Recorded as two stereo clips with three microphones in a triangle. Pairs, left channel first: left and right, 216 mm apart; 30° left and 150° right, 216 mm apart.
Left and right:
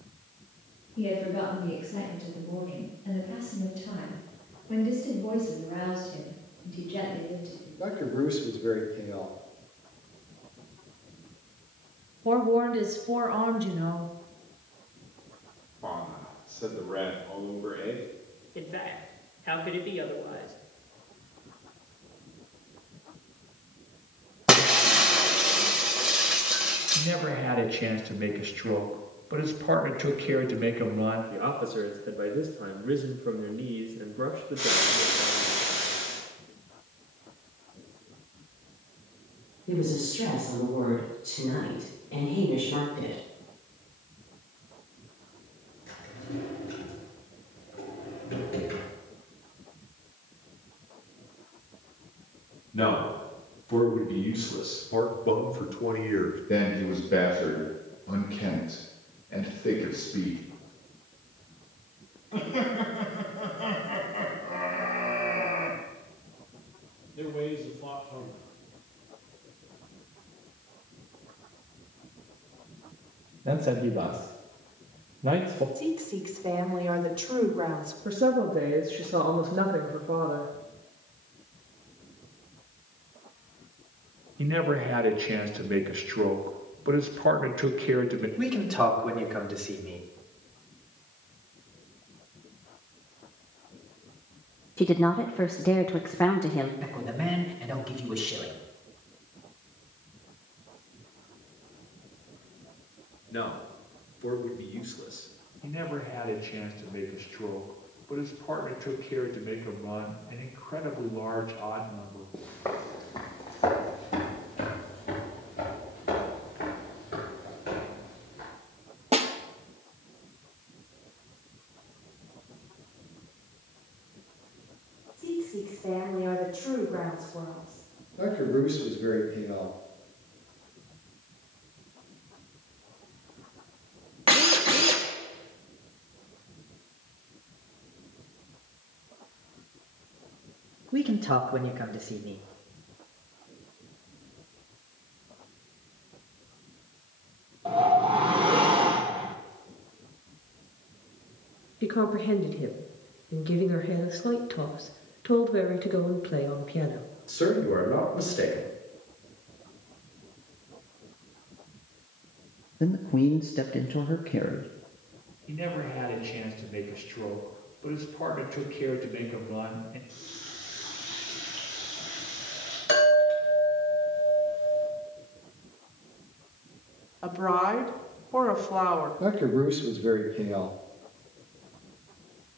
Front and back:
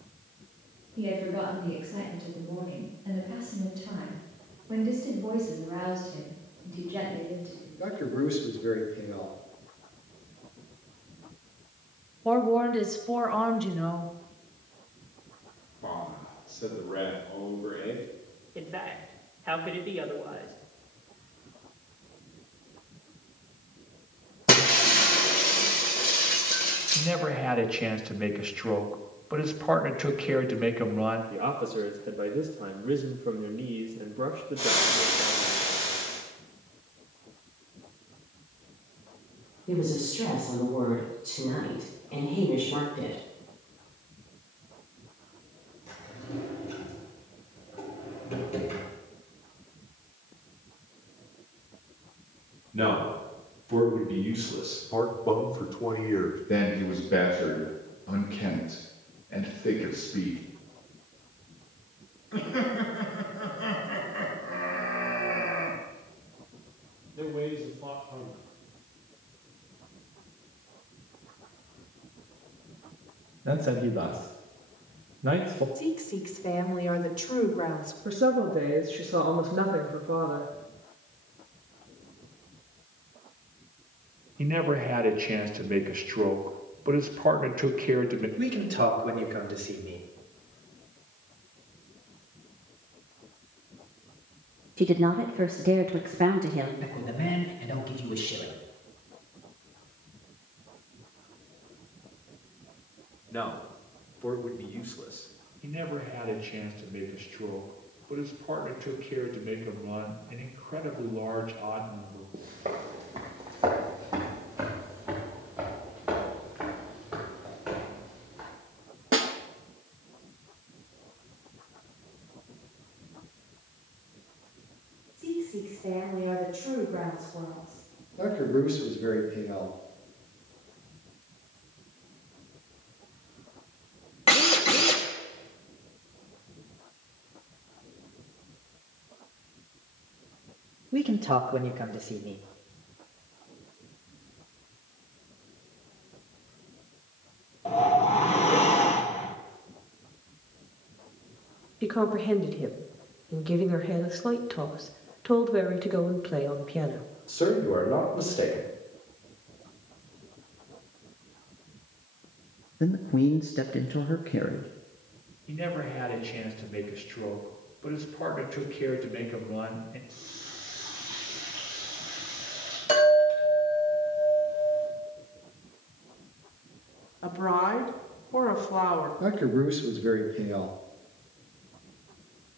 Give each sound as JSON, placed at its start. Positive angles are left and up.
{"t": 1.0, "sound": "a woman speaking", "azimuth_deg": 145, "distance_m": 8.0}
{"t": 7.8, "sound": "a man speaking", "azimuth_deg": 20, "distance_m": 3.0}
{"t": 12.2, "sound": "a woman speaking", "azimuth_deg": -55, "distance_m": 1.7}
{"t": 15.8, "sound": "a man speaking", "azimuth_deg": 10, "distance_m": 3.5}
{"t": 18.6, "sound": "a man speaking", "azimuth_deg": 130, "distance_m": 2.5}
{"t": 24.5, "sound": "breaking glass", "azimuth_deg": -5, "distance_m": 2.0}
{"t": 26.9, "sound": "a man speaking", "azimuth_deg": -65, "distance_m": 1.7}
{"t": 31.3, "sound": "a man speaking", "azimuth_deg": -105, "distance_m": 1.2}
{"t": 34.6, "sound": "frying", "azimuth_deg": 90, "distance_m": 5.0}
{"t": 39.7, "sound": "a woman speaking", "azimuth_deg": 80, "distance_m": 5.0}
{"t": 45.9, "sound": "a drawer", "azimuth_deg": 85, "distance_m": 6.5}
{"t": 52.7, "sound": "a man speaking", "azimuth_deg": 150, "distance_m": 8.5}
{"t": 54.9, "sound": "a man speaking", "azimuth_deg": 100, "distance_m": 2.5}
{"t": 56.5, "sound": "a man speaking", "azimuth_deg": 55, "distance_m": 3.0}
{"t": 62.3, "sound": "laughter", "azimuth_deg": 35, "distance_m": 6.0}
{"t": 67.2, "sound": "a man speaking", "azimuth_deg": 140, "distance_m": 3.5}
{"t": 73.5, "sound": "a man speaking", "azimuth_deg": -145, "distance_m": 1.4}
{"t": 75.8, "sound": "a woman speaking", "azimuth_deg": -25, "distance_m": 2.5}
{"t": 78.0, "sound": "a woman speaking", "azimuth_deg": -130, "distance_m": 1.6}
{"t": 84.4, "sound": "a man speaking", "azimuth_deg": -100, "distance_m": 1.4}
{"t": 88.4, "sound": "a man speaking", "azimuth_deg": -175, "distance_m": 3.0}
{"t": 94.8, "sound": "a woman speaking", "azimuth_deg": 170, "distance_m": 0.9}
{"t": 96.8, "sound": "a man speaking", "azimuth_deg": 0, "distance_m": 5.0}
{"t": 103.3, "sound": "a man speaking", "azimuth_deg": 110, "distance_m": 2.5}
{"t": 105.6, "sound": "a man speaking", "azimuth_deg": 165, "distance_m": 3.5}
{"t": 112.3, "sound": "footsteps", "azimuth_deg": 175, "distance_m": 3.0}
{"t": 119.1, "sound": "a snare drum", "azimuth_deg": -150, "distance_m": 0.9}
{"t": 125.2, "sound": "a woman speaking", "azimuth_deg": 155, "distance_m": 4.5}
{"t": 128.2, "sound": "a man speaking", "azimuth_deg": 70, "distance_m": 5.5}
{"t": 134.3, "sound": "a drill", "azimuth_deg": -30, "distance_m": 1.7}
{"t": 140.9, "sound": "a man speaking", "azimuth_deg": -100, "distance_m": 0.9}
{"t": 147.7, "sound": "a whoosh", "azimuth_deg": -30, "distance_m": 0.9}
{"t": 151.8, "sound": "a woman speaking", "azimuth_deg": 120, "distance_m": 1.6}
{"t": 157.3, "sound": "a man speaking", "azimuth_deg": 90, "distance_m": 4.5}
{"t": 162.8, "sound": "a man speaking", "azimuth_deg": 50, "distance_m": 0.7}
{"t": 165.5, "sound": "a man speaking", "azimuth_deg": 45, "distance_m": 3.5}
{"t": 170.1, "sound": "a running tap", "azimuth_deg": 140, "distance_m": 7.0}
{"t": 172.9, "sound": "a chime", "azimuth_deg": 80, "distance_m": 4.0}
{"t": 177.2, "sound": "a woman speaking", "azimuth_deg": 0, "distance_m": 1.8}
{"t": 179.2, "sound": "a man speaking", "azimuth_deg": -155, "distance_m": 1.5}